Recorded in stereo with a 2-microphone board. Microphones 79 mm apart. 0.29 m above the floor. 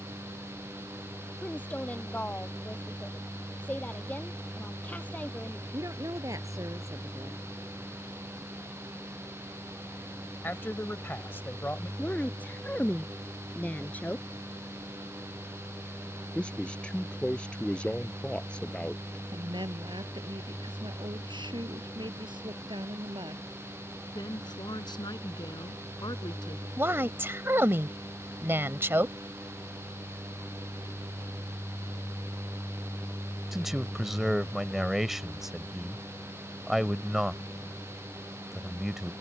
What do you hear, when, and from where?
1.4 s a woman speaking: 20° left (ahead or behind)
5.7 s a woman speaking: 45° right (ahead or behind)
10.4 s a man speaking: 25° left (ahead or behind)
12.0 s a woman speaking: 20° left (ahead or behind)
16.4 s a man speaking: 15° left (ahead or behind)
19.3 s a woman speaking: 80° right
24.1 s a woman speaking: 70° left (ahead or behind)
26.8 s a woman speaking: 30° right (ahead or behind)
33.5 s a man speaking: 5° right (ahead or behind)